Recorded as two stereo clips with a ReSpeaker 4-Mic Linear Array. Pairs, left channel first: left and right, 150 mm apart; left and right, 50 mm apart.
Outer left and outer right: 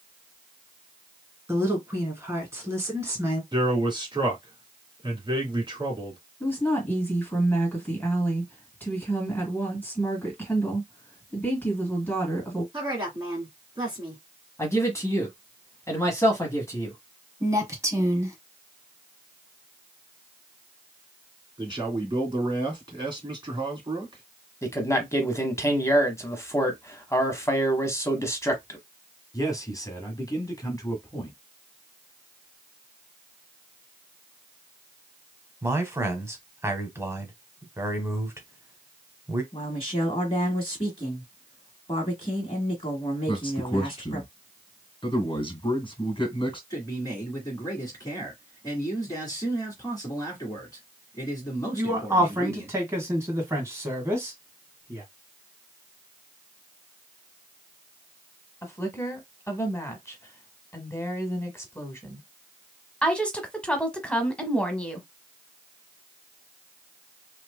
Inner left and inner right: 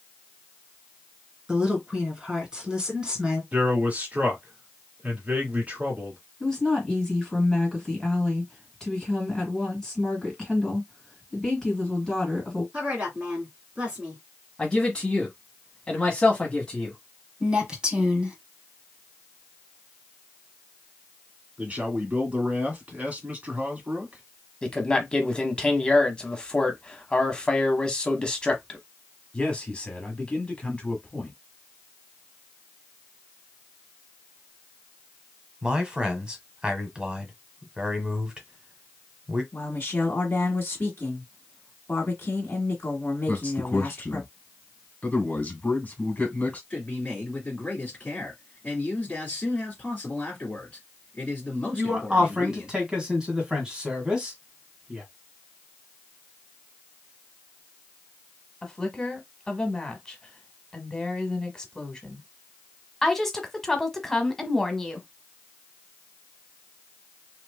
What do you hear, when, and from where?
1.5 s a woman speaking: 20° right (ahead or behind), 2.5 m
3.5 s a man speaking: 30° right (ahead or behind), 2 m
6.4 s a woman speaking: 10° left (ahead or behind), 2 m
12.7 s a woman speaking: 30° right (ahead or behind), 2 m
14.6 s a man speaking: 20° left (ahead or behind), 1.5 m
17.4 s a woman speaking: 20° right (ahead or behind), 1.6 m
21.6 s a man speaking: 30° right (ahead or behind), 2.5 m
24.6 s a man speaking: 20° left (ahead or behind), 1.0 m
29.3 s a man speaking: 25° left (ahead or behind), 1.3 m
35.6 s a man speaking: 20° right (ahead or behind), 1.1 m
39.5 s a woman speaking: 40° left (ahead or behind), 1.4 m
43.3 s a man speaking: 35° left (ahead or behind), 1.9 m
46.7 s a man speaking: 25° left (ahead or behind), 1.8 m
51.7 s a man speaking: 15° right (ahead or behind), 1.8 m
58.6 s a woman speaking: 20° left (ahead or behind), 1.1 m
63.0 s a woman speaking: 10° left (ahead or behind), 1.0 m